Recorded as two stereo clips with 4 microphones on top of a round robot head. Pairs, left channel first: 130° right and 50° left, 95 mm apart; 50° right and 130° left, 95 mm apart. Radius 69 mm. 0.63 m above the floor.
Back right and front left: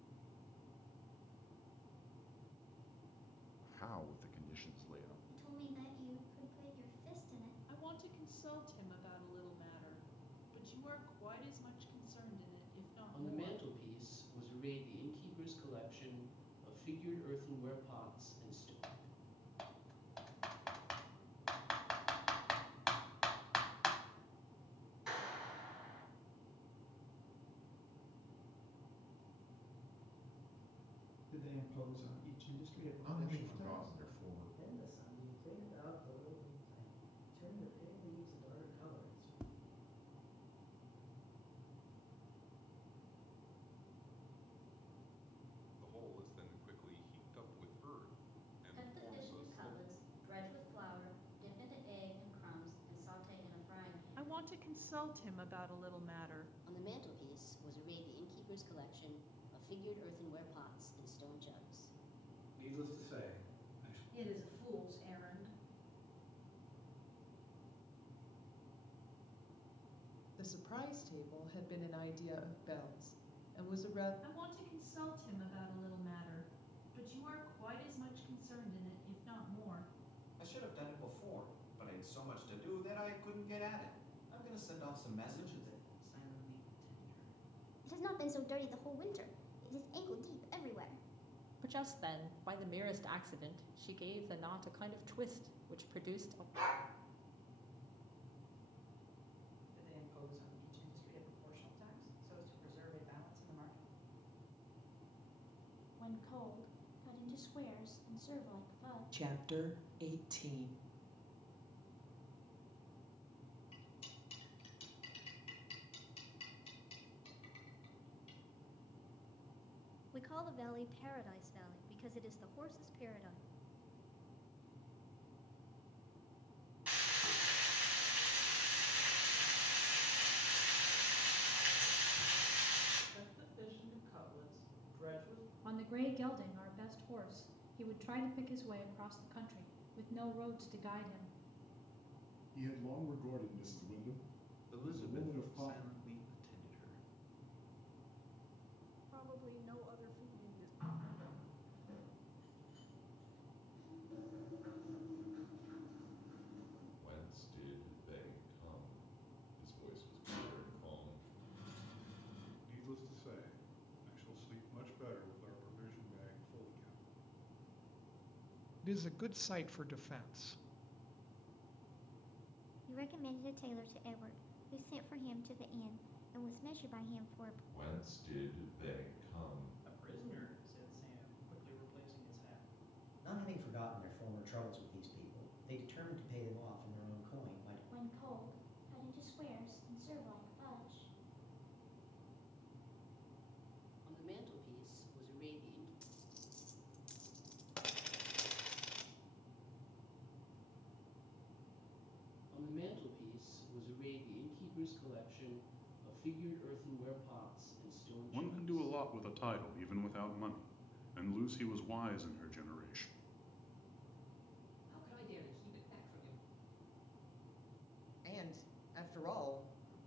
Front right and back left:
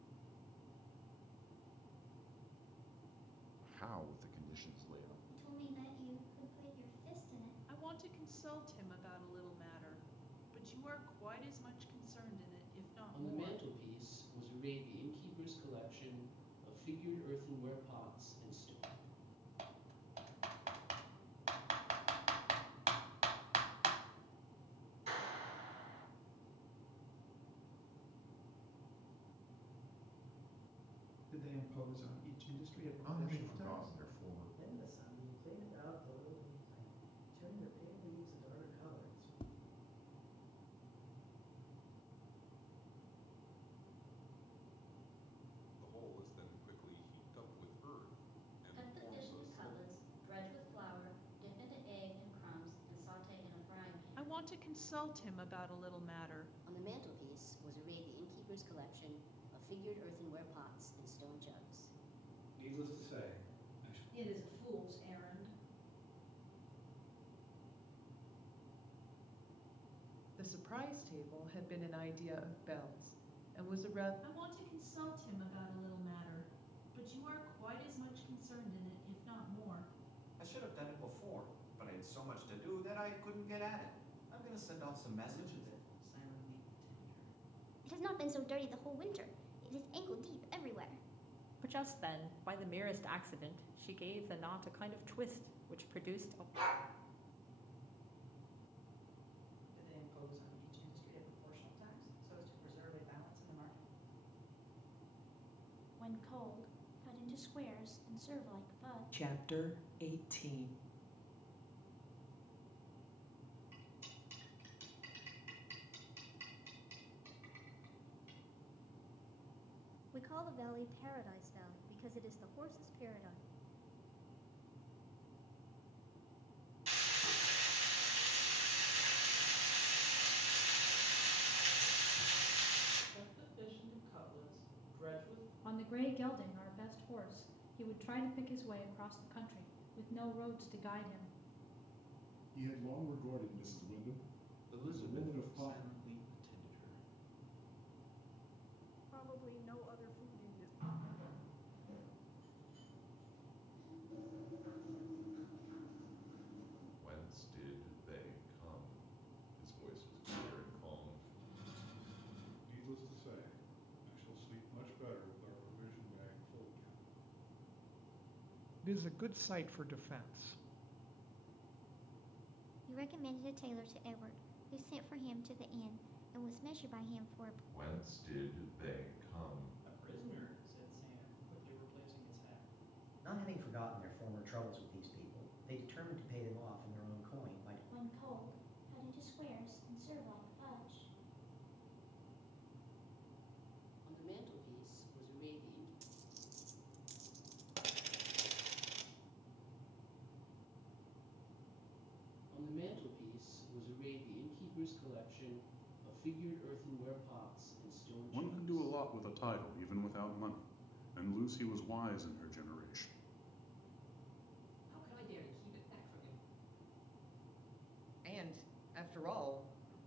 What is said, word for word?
How with the conditions laid out? You told me that you could put your fist in it. I want to consult him about a little matter, but you are quite as much concerned in it, if not On more. The mantelpiece was arrayed the innkeeper's collection of figured earthenware pots and stone. Did they impose on each industry at one they've forgotten their floor? Then the sunbeam played out the little green flame, turning the pale leaves a darker color. The whole is then quickly heaped up with earth and cut the fish into cutlets, dredge with flour, dip into egg and crumbs, and saute in a frying pan. I want to consult him about a little matter. On the mantelpiece was arrayed the innkeeper's collection of figured earthenware pots and stone jugs. Needless to say, it is a fool's errand. The surprise table had been an idea of Belle's, and was a rather... I want to consult him about a little matter, but you are quite as much concerned in it, if not more. I should have done it before, but I had so much to do that I couldn't get at it. I'm going to send off some messages. Silently tender. It has not been so dirty the whole winter. It is ankle-deep everywhere. But just then, by the merest accident, she gave the knot a kind of twist, which produced a... Did they impose on each industry a proportional tax, so as to preserve a balance in the market? When cold, cut into squares and serve like fudge. Chapter eighteen. We call the valley Paradise Valley because it is the horse's paradise. Cut the fish into cutlets, dredge with... On the gray gelding, our best horse, he would try to pick his way across the country, with no roads to guide him. He had long regarded Missus Wyndham as a woman of silently attended her. Probably no other food in this pot. Whence did they come? His voice was clear and calm. Needless to say, I shall sleep much better with our provision bag full again. It is a good site for defense. You recommended a tailor to Edward, who sent for him to the inn, and was measured by him for... Whence did they come? A prisoner, said Sam, quickly replacing his hat. Not having forgotten their former troubles with these people, they determined to pay them off in their own coin by... When cold, cut into squares and serve like fudge. On the mantelpiece was arrayed the... On the mantelpiece was arrayed the innkeeper's collection of figured earthenware pots and stone jugs. One can do a lot with a title, even without money, and Lucy was wise in her generation. How could I dare to keep it back from him? And, after all,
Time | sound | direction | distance
3.6 | a man speaking | 145° right | 0.6 m
5.3 | a woman speaking | 130° left | 2.5 m
7.7 | a woman speaking | 130° right | 1.3 m
13.1 | a woman speaking | 145° left | 3 m
18.8 | typing on a keyboard | 140° left | 0.7 m
25.1 | a clap | 130° left | 4.5 m
31.3 | a man speaking | 145° right | 3.5 m
33.0 | a man speaking | 70° left | 2 m
34.6 | a man speaking | 155° left | 2.5 m
39.4 | tapping | 35° right | 0.6 m
45.8 | a man speaking | 25° right | 1.4 m
48.7 | a woman speaking | 95° left | 2.5 m
54.2 | a woman speaking | 15° left | 0.6 m
56.7 | a woman speaking | 175° right | 1.2 m
62.6 | a man speaking | 110° left | 4.5 m
64.1 | a woman speaking | 120° left | 4 m
70.4 | a woman speaking | 155° right | 1.0 m
74.2 | a woman speaking | 150° left | 5 m
80.4 | a man speaking | 170° right | 3.5 m
85.2 | a man speaking | 170° left | 5 m
87.9 | a woman speaking | 150° right | 0.9 m
91.6 | a woman speaking | 70° left | 0.8 m
96.5 | a dog barking | 105° left | 4.5 m
99.8 | a man speaking | 105° left | 3.5 m
106.0 | a woman speaking | 140° right | 1.4 m
109.1 | a woman speaking | 20° left | 1.2 m
113.7 | cutlery clinking | 160° right | 3 m
120.1 | a woman speaking | 145° left | 0.7 m
126.9 | frying | 125° left | 3 m
133.1 | a woman speaking | 100° left | 2 m
135.6 | a woman speaking | 10° left | 1.2 m
142.5 | a man speaking | 130° left | 4 m
144.7 | a man speaking | 150° left | 1.8 m
149.1 | a woman speaking | 10° left | 0.9 m
150.8 | a running tap | 135° left | 4.5 m
157.0 | a man speaking | 145° right | 2.5 m
160.2 | a rattle | 160° left | 3 m
162.7 | a man speaking | 135° left | 2.5 m
168.8 | a man speaking | 150° left | 0.5 m
172.9 | a woman speaking | 165° right | 0.5 m
177.7 | a man speaking | 155° right | 4 m
179.8 | a man speaking | 145° left | 3.5 m
183.2 | a man speaking | 155° right | 3.5 m
187.9 | a woman speaking | 120° left | 3.5 m
194.1 | a woman speaking | 30° right | 1.3 m
196.0 | a dropped coin | 145° left | 0.6 m
202.5 | a woman speaking | 130° left | 4 m
208.3 | a man speaking | 60° right | 0.9 m
214.9 | a man speaking | 175° left | 3.5 m
218.2 | a man speaking | 155° right | 0.9 m